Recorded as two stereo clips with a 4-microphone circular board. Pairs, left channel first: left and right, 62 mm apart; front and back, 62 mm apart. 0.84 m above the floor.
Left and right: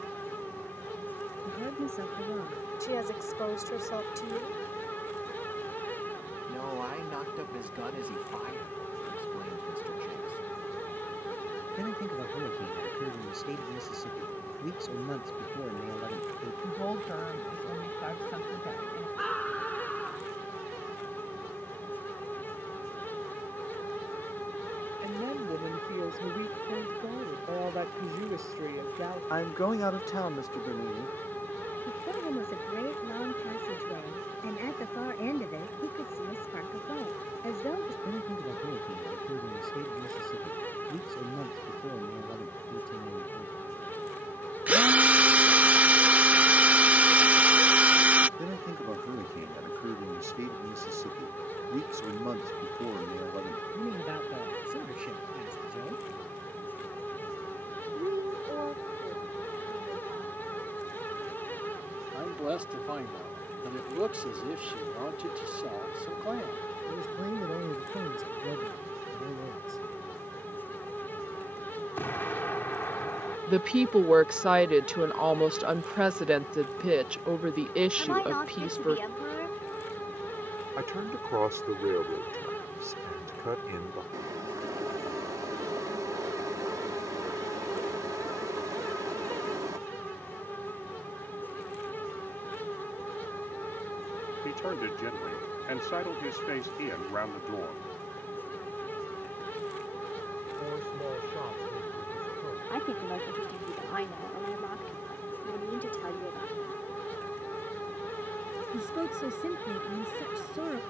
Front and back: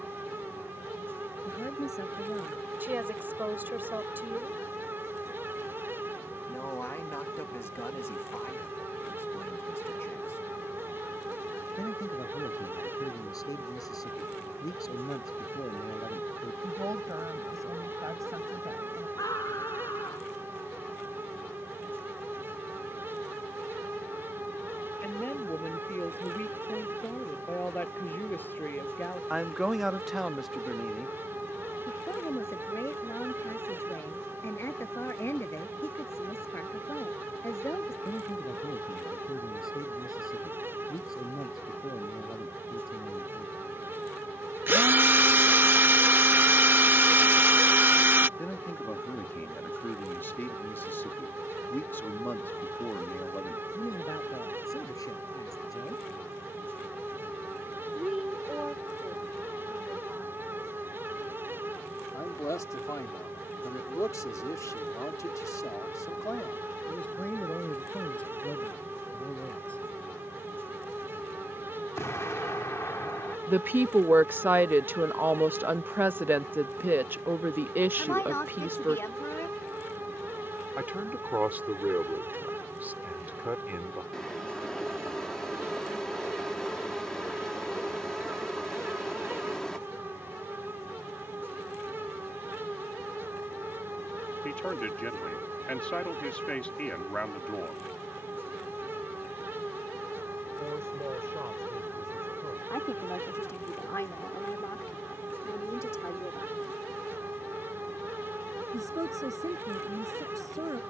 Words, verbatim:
The hardness of the rock. She has exposed herself to you? No, I knocked up his gun as he fired, explains Mister Jenks. Then I think of a hurricane that occurred in the state of Mississippi, weeks or months before May eleventh. The gold firm is only five cents a day. And then woman feels her weak point guarded by all that casuistry of gallantry. I'm going out of town, Mister Bernini. Before him was a great long passageway, and at the far end of it, he could see a spark of light, as though... Then I think of a hurricane that occurred in the state of Mississippi, weeks or months before May eleventh, eighteen ninety-four. Then I think of a hurricane that occurred in the state of Mississippi, weeks or months before May eleventh. You mean about the Silver Ship, Master J? Three or four, number five. I'm blessed if I know, but it looks as if she wanted to sell some clam. It was plain that only the kings could globalize, no words. The people were excited to an almost unprecedented pitch over the issue of peace for the Emperor. I turned across the railroad tracks and cut in the... He turned it gently and sidled his face in round the door. Four small shops were business code. I think the most interesting people I know are my rock people, and I mean to tell you about them. He spoke so simply and with such sorrow.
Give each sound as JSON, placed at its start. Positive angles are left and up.
{"t": 1.4, "sound": "a woman speaking", "azimuth_deg": -40}
{"t": 2.8, "sound": "a woman speaking", "azimuth_deg": 125}
{"t": 6.5, "sound": "a man speaking", "azimuth_deg": -30}
{"t": 11.8, "sound": "a man speaking", "azimuth_deg": -5}
{"t": 16.6, "sound": "a woman speaking", "azimuth_deg": 155}
{"t": 19.2, "sound": "a scream", "azimuth_deg": 5}
{"t": 25.0, "sound": "a woman speaking", "azimuth_deg": -55}
{"t": 29.3, "sound": "a man speaking", "azimuth_deg": 95}
{"t": 31.9, "sound": "a woman speaking", "azimuth_deg": 45}
{"t": 38.0, "sound": "a man speaking", "azimuth_deg": 5}
{"t": 44.7, "sound": "a drill", "azimuth_deg": -145}
{"t": 48.4, "sound": "a man speaking", "azimuth_deg": -50}
{"t": 53.7, "sound": "a man speaking", "azimuth_deg": -15}
{"t": 58.0, "sound": "a woman speaking", "azimuth_deg": -115}
{"t": 62.1, "sound": "a man speaking", "azimuth_deg": -20}
{"t": 66.9, "sound": "a man speaking", "azimuth_deg": -70}
{"t": 72.0, "sound": "an explosion", "azimuth_deg": 40}
{"t": 73.5, "sound": "a woman speaking", "azimuth_deg": -150}
{"t": 78.0, "sound": "a woman speaking", "azimuth_deg": 40}
{"t": 80.8, "sound": "a man speaking", "azimuth_deg": -125}
{"t": 84.1, "sound": "boiling", "azimuth_deg": -80}
{"t": 94.4, "sound": "a man speaking", "azimuth_deg": 65}
{"t": 100.6, "sound": "a man speaking", "azimuth_deg": -140}
{"t": 102.7, "sound": "a woman speaking", "azimuth_deg": 35}
{"t": 108.7, "sound": "a woman speaking", "azimuth_deg": -165}